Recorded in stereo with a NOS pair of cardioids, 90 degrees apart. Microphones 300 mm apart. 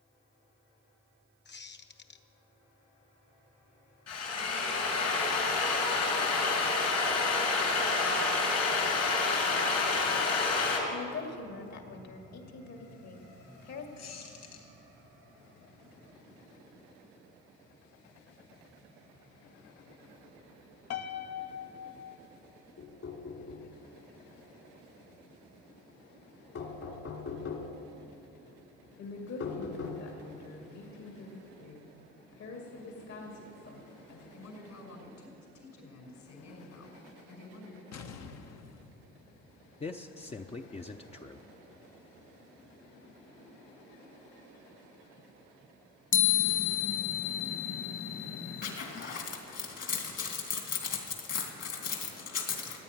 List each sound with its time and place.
1.4 s a squeak: 35° left, 1.2 m
4.1 s a drill: 65° left, 5 m
10.9 s a woman speaking: 60° left, 2.5 m
14.0 s a squeak: 60° left, 5 m
20.9 s a piano: 60° left, 1.0 m
22.8 s knocking: 55° left, 2.5 m
29.0 s a woman speaking: 60° left, 2.5 m
34.3 s a woman speaking: 65° left, 5.5 m
37.9 s an explosion: 60° left, 1.2 m
39.8 s a man speaking: 20° left, 0.7 m
46.1 s a chime: 40° left, 1.7 m
48.6 s a zipper: 55° left, 2.5 m